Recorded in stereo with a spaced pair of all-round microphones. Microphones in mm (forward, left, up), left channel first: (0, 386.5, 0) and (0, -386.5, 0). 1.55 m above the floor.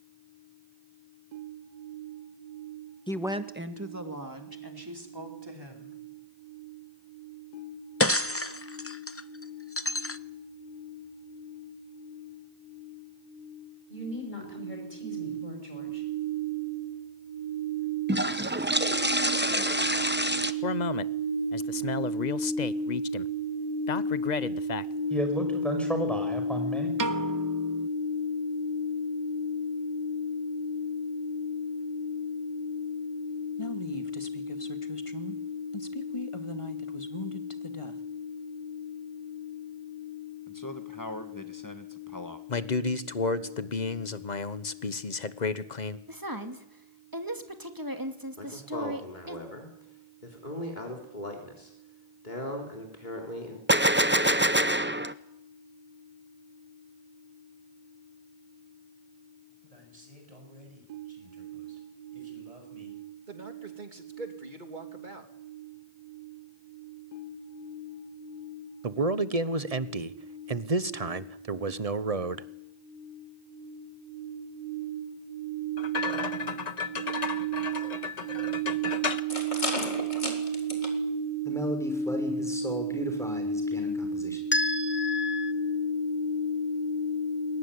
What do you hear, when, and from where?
3.1 s a woman speaking: 5° left (ahead or behind), 1.1 m; by 6.0 s 35° right (ahead or behind), 5.5 m
8.0 s breaking glass: 20° left (ahead or behind), 0.6 m
13.9 s a woman speaking: 85° left, 8.5 m
18.1 s a toilet flushing: 15° right (ahead or behind), 0.9 m
20.6 s a man speaking: 65° left (ahead or behind), 0.8 m
25.1 s a man speaking: centre (ahead or behind), 6 m
27.0 s a piano: 25° right (ahead or behind), 0.6 m
33.6 s a woman speaking: 40° left (ahead or behind), 2 m
40.5 s a man speaking: 25° left (ahead or behind), 2 m
42.5 s a man speaking: 65° left (ahead or behind), 1.3 m
46.1 s a woman speaking: 25° right (ahead or behind), 2.5 m
48.4 s a man speaking: 75° left (ahead or behind), 3.5 m
53.7 s a gunshot: 15° right (ahead or behind), 0.5 m
59.6 s a man speaking: 50° right (ahead or behind), 7.5 m
63.3 s a man speaking: 85° right, 3 m
68.8 s a man speaking: 50° right (ahead or behind), 1.0 m
75.8 s a rattle: 60° left (ahead or behind), 1.2 m
79.3 s a rattle: 75° left (ahead or behind), 4 m
81.5 s a man speaking: 5° left (ahead or behind), 6.5 m
84.5 s a bell: 15° left (ahead or behind), 1.1 m